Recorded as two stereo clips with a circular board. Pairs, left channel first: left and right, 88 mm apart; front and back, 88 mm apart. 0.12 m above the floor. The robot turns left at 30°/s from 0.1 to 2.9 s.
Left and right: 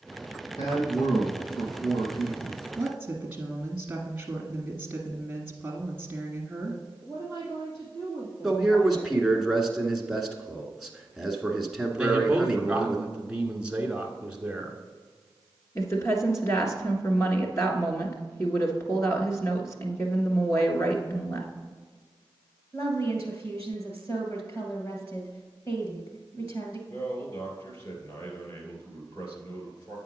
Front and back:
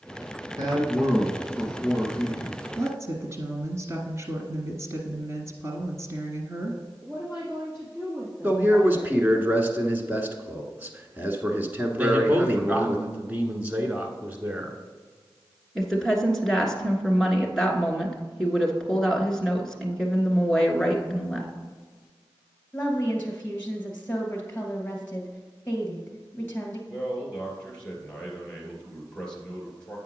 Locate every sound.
0.6 s a man speaking: 140° left, 3 m; by 2.6 s 80° left, 3 m
2.8 s a woman speaking: 150° right, 1.5 m; by 6.8 s 155° right, 1.5 m
7.0 s a woman speaking: 120° left, 3 m
8.4 s a man speaking: 175° right, 1.2 m
12.0 s a man speaking: 150° right, 1.2 m
15.8 s a woman speaking: 85° left, 1.5 m
22.7 s a woman speaking: 65° left, 2 m
26.9 s a man speaking: 75° left, 2.5 m